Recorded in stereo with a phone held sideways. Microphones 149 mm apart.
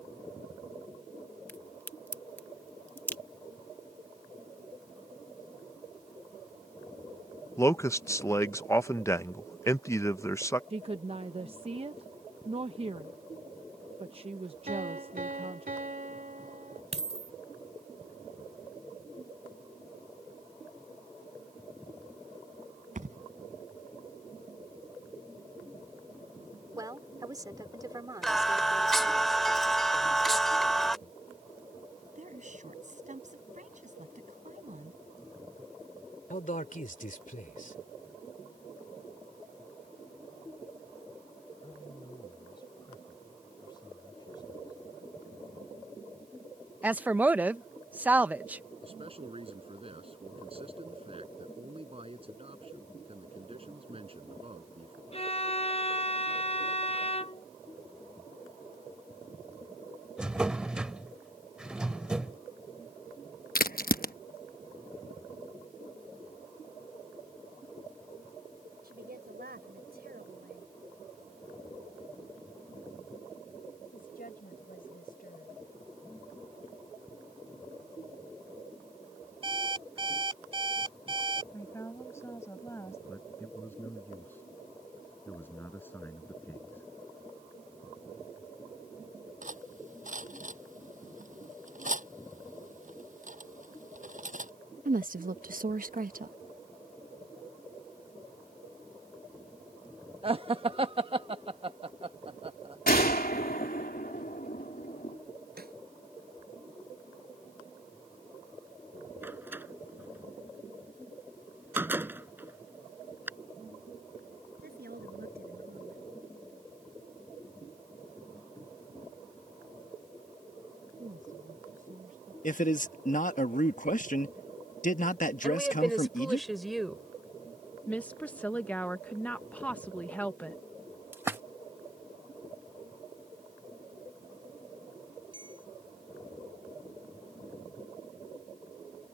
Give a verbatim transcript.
Locusts' legs often dangle, emptied of their suck. He could neither see it nor hear it, but she was jealously conscious. Well, I was sent up into Vermont. There are short stumps of branches left to climb on. How dark is this place? As for motive, salvage. A special reason for this will consist in the fact that only by its adoption can the conditions mentioned above be fulfilled. She began to laugh in a terrible way. His judgment was disturbed. At last. But it was no use. There was not a sign of the pigs. I must have looked a sore scratter. If it is not a rude question, did not that dress come from Egypt? And we have been as foolish as you. Miss Priscilla Gower could not possibly help it.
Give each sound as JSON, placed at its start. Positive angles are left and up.
{"t": 1.5, "sound": "a crack", "side_deg": 15}
{"t": 7.6, "sound": "a man speaking", "side_deg": 20}
{"t": 10.7, "sound": "a woman speaking", "side_deg": -40}
{"t": 14.7, "sound": "a piano", "side_deg": -60}
{"t": 16.9, "sound": "a dropped coin", "side_deg": -40}
{"t": 22.9, "sound": "a thud", "side_deg": -55}
{"t": 26.8, "sound": "a woman speaking", "side_deg": -25}
{"t": 28.2, "sound": "singing", "side_deg": 0}
{"t": 32.1, "sound": "a woman speaking", "side_deg": -50}
{"t": 36.3, "sound": "a man speaking", "side_deg": 55}
{"t": 41.6, "sound": "a man speaking", "side_deg": 30}
{"t": 46.8, "sound": "a woman speaking", "side_deg": -10}
{"t": 48.8, "sound": "a man speaking", "side_deg": -35}
{"t": 55.1, "sound": "a violin", "side_deg": 40}
{"t": 60.2, "sound": "a drawer", "side_deg": -5}
{"t": 63.5, "sound": "a crack", "side_deg": 65}
{"t": 68.8, "sound": "a woman speaking", "side_deg": -80}
{"t": 73.9, "sound": "a woman speaking", "side_deg": 65}
{"t": 79.4, "sound": "an alarm clock", "side_deg": -35}
{"t": 81.5, "sound": "a woman speaking", "side_deg": 15}
{"t": 83.1, "sound": "a man speaking", "side_deg": 15}
{"t": 89.4, "sound": "cutlery clinking", "side_deg": -55}
{"t": 94.8, "sound": "a woman speaking", "side_deg": -60}
{"t": 100.2, "sound": "laughter", "side_deg": -35}
{"t": 102.9, "sound": "a gunshot", "side_deg": 70}
{"t": 105.6, "sound": "a snare drum", "side_deg": -75}
{"t": 109.2, "sound": "a door slam", "side_deg": -15}
{"t": 114.6, "sound": "a woman speaking", "side_deg": -80}
{"t": 121.0, "sound": "a woman speaking", "side_deg": -55}
{"t": 122.4, "sound": "a man speaking", "side_deg": 55}
{"t": 125.4, "sound": "a woman speaking", "side_deg": 0}
{"t": 127.9, "sound": "a woman speaking", "side_deg": 10}
{"t": 131.1, "sound": "a splash", "side_deg": -15}
{"t": 135.3, "sound": "a bell", "side_deg": -30}